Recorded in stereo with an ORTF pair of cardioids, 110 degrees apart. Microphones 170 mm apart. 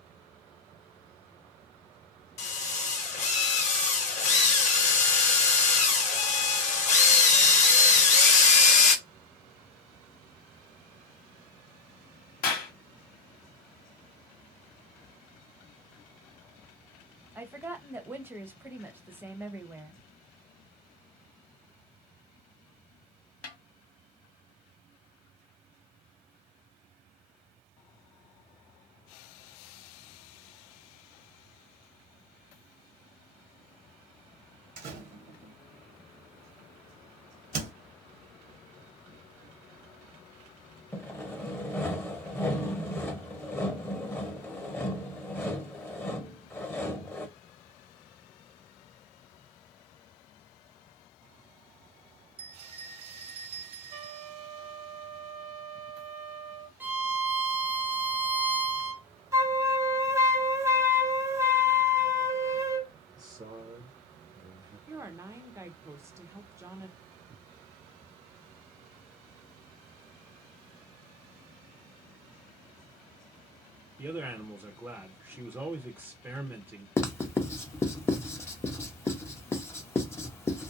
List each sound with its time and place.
2.4 s a drill: 45° left, 0.9 m
12.4 s a clap: 60° left, 1.0 m
17.4 s a woman speaking: 15° right, 0.8 m
23.4 s a snare drum: 60° left, 0.9 m
34.8 s a door slam: 55° right, 1.0 m
40.9 s sawing: 10° left, 0.8 m
52.4 s a bell: 35° right, 0.5 m
53.9 s a trumpet: 60° right, 1.0 m
56.8 s a violin: 10° right, 0.7 m
59.3 s a flute: 20° right, 0.6 m
63.1 s a man speaking: 35° right, 0.7 m
64.9 s a woman speaking: 15° right, 0.6 m
74.0 s a man speaking: 10° right, 0.6 m
77.0 s writing: 15° left, 0.6 m